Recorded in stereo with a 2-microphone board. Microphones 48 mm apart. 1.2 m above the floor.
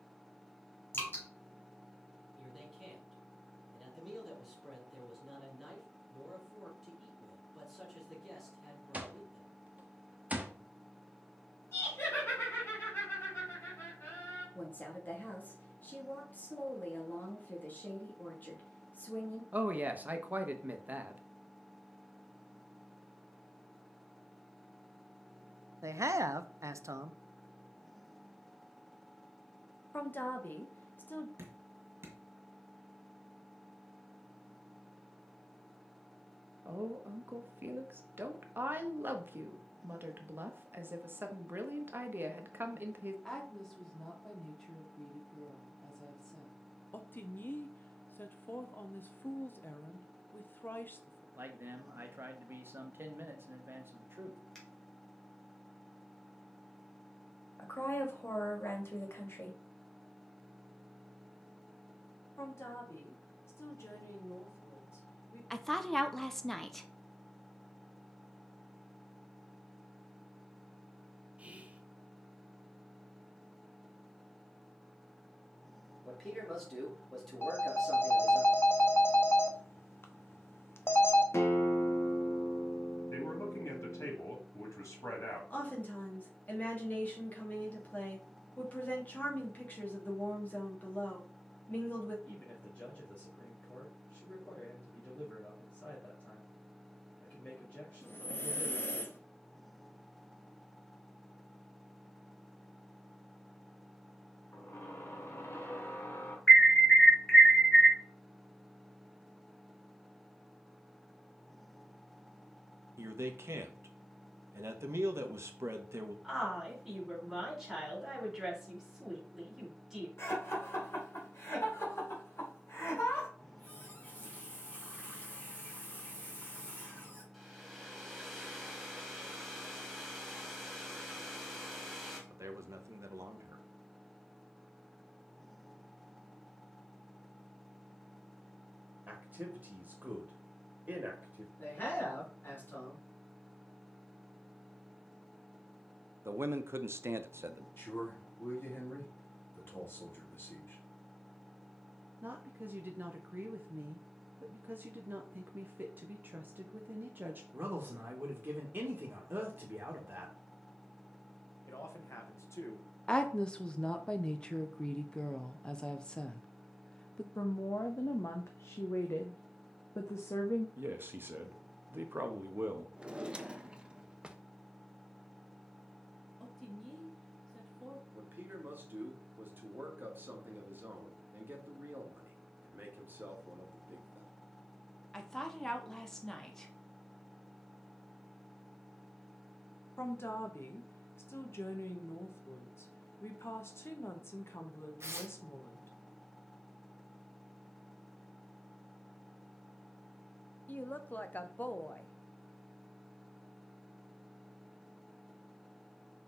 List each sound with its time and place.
0.9 s dripping: 45° left (ahead or behind), 4 m
2.4 s a man speaking: centre (ahead or behind), 3 m
8.9 s an alarm clock: 30° right (ahead or behind), 1.1 m
11.7 s laughter: 55° left (ahead or behind), 3.5 m
14.6 s a woman speaking: 35° left (ahead or behind), 2 m
19.5 s a man speaking: 35° right (ahead or behind), 0.9 m
25.8 s a man speaking: 85° right, 0.5 m
29.9 s a woman speaking: 40° left (ahead or behind), 1.1 m
31.4 s dripping: 55° right (ahead or behind), 1.7 m
36.6 s a woman speaking: 45° right (ahead or behind), 1.0 m
43.2 s a woman speaking: 5° left (ahead or behind), 1.4 m
46.9 s a woman speaking: 40° left (ahead or behind), 0.8 m
51.4 s a man speaking: 50° right (ahead or behind), 1.1 m
54.5 s a finger snap: 10° left (ahead or behind), 2 m
57.6 s a woman speaking: 55° left (ahead or behind), 1.7 m
62.4 s a woman speaking: 65° left (ahead or behind), 2.5 m
65.5 s a woman speaking: 5° left (ahead or behind), 0.6 m
71.4 s whispering: 25° right (ahead or behind), 0.9 m
76.0 s a man speaking: 10° left (ahead or behind), 3.5 m
77.4 s a phone ringing: 55° left (ahead or behind), 0.7 m
81.3 s a guitar: 60° left (ahead or behind), 1.2 m
83.1 s a man speaking: 85° left, 2 m
85.5 s a woman speaking: 35° left (ahead or behind), 2.5 m
92.2 s a man speaking: 30° left (ahead or behind), 2.5 m
98.0 s breathing: 50° left (ahead or behind), 1.1 m
104.5 s a squeak: 55° left (ahead or behind), 1.2 m
106.5 s an alarm: 10° left (ahead or behind), 2 m
113.0 s a man speaking: 65° right (ahead or behind), 1.1 m
116.2 s a woman speaking: 5° right (ahead or behind), 3.5 m
120.2 s laughter: 60° left (ahead or behind), 3 m
123.4 s a running tap: 35° left (ahead or behind), 2.5 m
127.3 s a hair dryer: centre (ahead or behind), 2 m
132.3 s a man speaking: 75° right (ahead or behind), 0.9 m
139.1 s a man speaking: 40° right (ahead or behind), 1.5 m
141.6 s a man speaking: 45° left (ahead or behind), 3 m
146.2 s a man speaking: 60° right (ahead or behind), 0.6 m
147.8 s a man speaking: 45° left (ahead or behind), 3 m
152.2 s a woman speaking: 40° right (ahead or behind), 0.6 m
157.5 s a man speaking: 45° right (ahead or behind), 1.4 m
161.7 s a man speaking: 65° left (ahead or behind), 1.3 m
163.1 s a woman speaking: 20° left (ahead or behind), 0.6 m
167.3 s a woman speaking: 65° left (ahead or behind), 0.6 m
170.8 s a man speaking: 50° right (ahead or behind), 1.1 m
173.0 s a drawer: 20° right (ahead or behind), 0.6 m
176.4 s a woman speaking: 5° left (ahead or behind), 1.4 m
178.1 s a man speaking: 45° right (ahead or behind), 1.8 m
185.1 s a woman speaking: 10° left (ahead or behind), 1.3 m
190.0 s a woman speaking: 55° left (ahead or behind), 1.1 m
195.0 s tearing paper: 65° right (ahead or behind), 1.2 m
200.7 s a woman speaking: 35° left (ahead or behind), 0.6 m